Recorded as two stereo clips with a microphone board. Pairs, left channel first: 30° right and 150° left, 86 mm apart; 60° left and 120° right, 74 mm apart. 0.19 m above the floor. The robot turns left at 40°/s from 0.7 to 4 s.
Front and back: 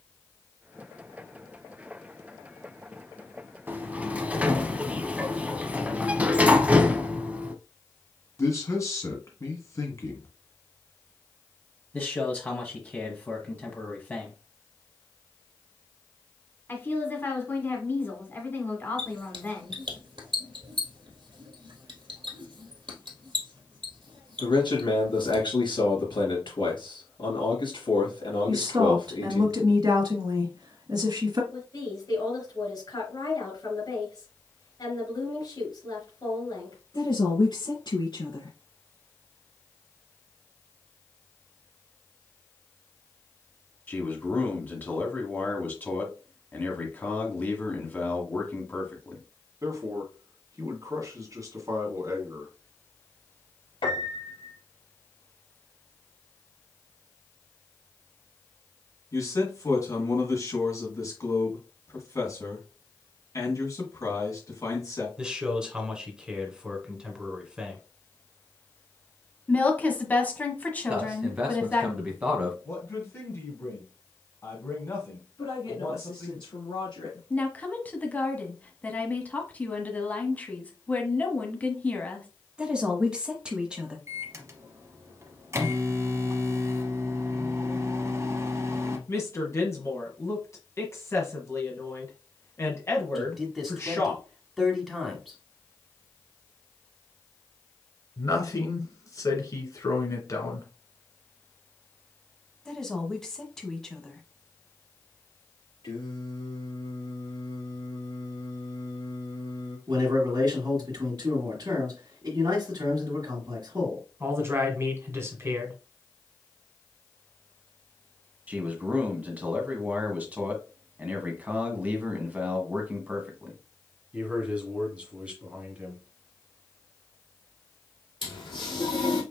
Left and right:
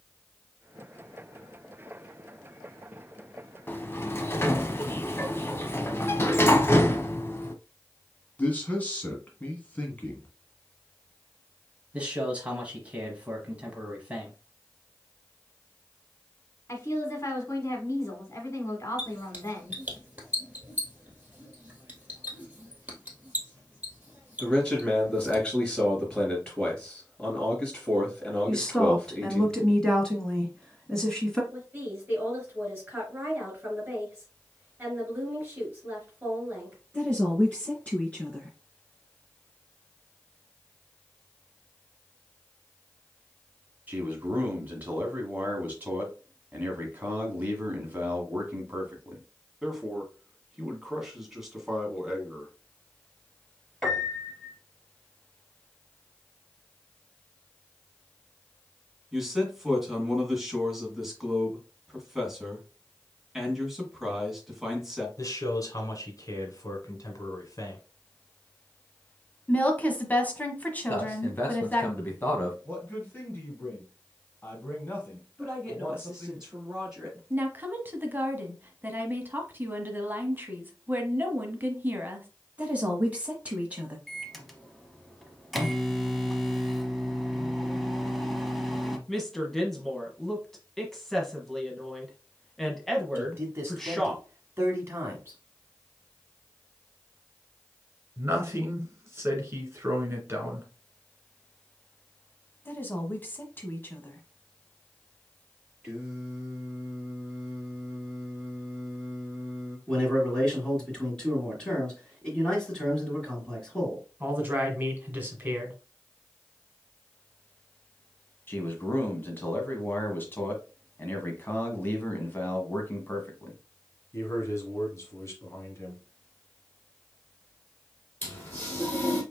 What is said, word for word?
This has set me thinking. This shows how much he cared for contemporary fame. I feel as if I was going to have measles. Everything looked awfully wrong then. The wretched man thus actually saw the planet twice, on August fourth and August twelfth, eighteen... He stopped and looked at me doubtingly, as if she felt... With these, the oldest wood is cut right out from the base, and the blooming shoots left full length. That is all we've said to each other. She was groomed until every wire was taut and every cog, lever, and valve working perfectly. Therefore, he would crush his justifiable anger. You set foot on one of the shores of this globe, Professor, and you're surprised to find Seth. This shows how much he cared for contemporary fame. Milk is the best drink for children. Thus, investments but if that... come to be thought of. What good thing do you bring? I bring nothing. But I get no assistance from Roderick. Now come into the garden, that I may talk to you under the lime trees, where no one can hear us. That is all we've said to each other. Mister Dinsmore looked excessively annoyed, and Edward did this twenty, thirty times. Nothing, said he, throwing it down. That is all we've said to each other. Do... Whenever a relation holds between two or more terms, it unites the terms into a complex whole. All the dried meat had disappeared. She was groomed until every wire was taut and every cog, lever, and valve working perfectly. He heard his warden's voice behind him.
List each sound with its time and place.
3.7 s a sliding door: 100° left, 0.6 m; by 7.5 s 90° left, 0.6 m
8.4 s a man speaking: straight ahead, 1.4 m
11.9 s a man speaking: 75° right, 1.0 m
16.7 s a woman speaking: 25° left, 1.5 m
19.0 s a squeak: 170° left, 1.6 m
24.4 s a man speaking: 20° right, 3 m
28.5 s a woman speaking: 140° left, 1.6 m
31.5 s a woman speaking: 55° right, 3.5 m
36.9 s a woman speaking: 10° right, 3 m
43.9 s a man speaking: 80° right, 1.5 m
49.6 s a man speaking: 160° left, 1.7 m
53.8 s a piano: 25° right, 3 m
59.1 s a man speaking: 35° right, 2 m
65.2 s a man speaking: 70° left, 1.7 m
69.5 s a woman speaking: 15° left, 1.1 m
70.9 s a man speaking: 90° left, 1.1 m
72.7 s a man speaking: 10° left, 2 m
75.4 s a woman speaking: 40° right, 3.5 m
77.3 s a woman speaking: 85° right, 1.1 m
82.6 s a woman speaking: 150° right, 1.0 m
84.1 s a microwave: 150° left, 0.9 m
89.1 s a woman speaking: 25° right, 1.3 m
93.2 s a man speaking: 120° right, 1.3 m
98.2 s a man speaking: 70° right, 2 m
102.7 s a woman speaking: 45° left, 1.2 m
105.8 s singing: 40° right, 3 m
109.9 s a man speaking: 140° left, 2 m
114.2 s a man speaking: 170° right, 1.7 m
118.5 s a man speaking: 95° left, 1.4 m
124.1 s a man speaking: 80° left, 1.5 m
128.2 s a toilet flushing: 5° right, 1.8 m